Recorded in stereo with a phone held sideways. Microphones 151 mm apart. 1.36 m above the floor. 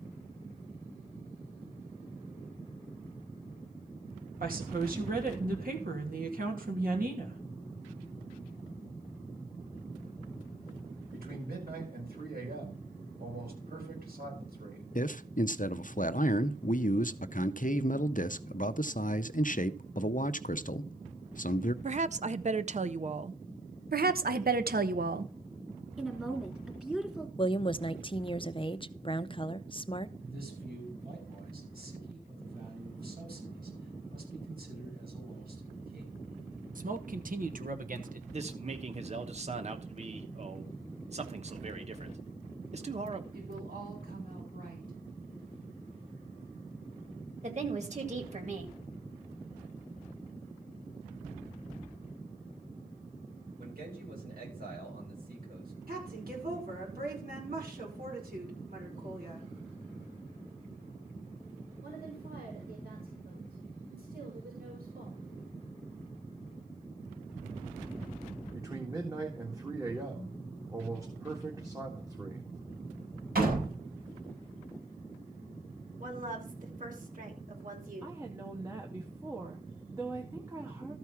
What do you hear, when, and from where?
4.4 s a woman speaking: 70° right (ahead or behind), 2.5 m
11.1 s a man speaking: 85° right, 6 m
14.9 s a man speaking: 60° left (ahead or behind), 0.5 m
21.8 s a woman speaking: 50° right (ahead or behind), 0.5 m
23.9 s a woman speaking: 80° right, 0.9 m
26.0 s a woman speaking: 5° right (ahead or behind), 2.5 m
27.4 s a woman speaking: 35° left (ahead or behind), 0.6 m
30.2 s a man speaking: 85° right, 6 m
36.8 s a man speaking: 65° right (ahead or behind), 1.1 m
38.3 s a man speaking: 45° right (ahead or behind), 1.1 m
43.3 s a woman speaking: 75° right (ahead or behind), 5 m
47.4 s a woman speaking: 50° right (ahead or behind), 2 m
53.6 s a man speaking: 75° right (ahead or behind), 9 m
55.9 s a woman speaking: 80° right, 5.5 m
61.8 s a woman speaking: 85° right, 4.5 m
68.5 s a man speaking: 20° right (ahead or behind), 1.8 m
73.3 s a door slam: 80° right, 4.5 m
76.0 s a woman speaking: 60° right (ahead or behind), 2.5 m
78.0 s a woman speaking: 20° right (ahead or behind), 1.1 m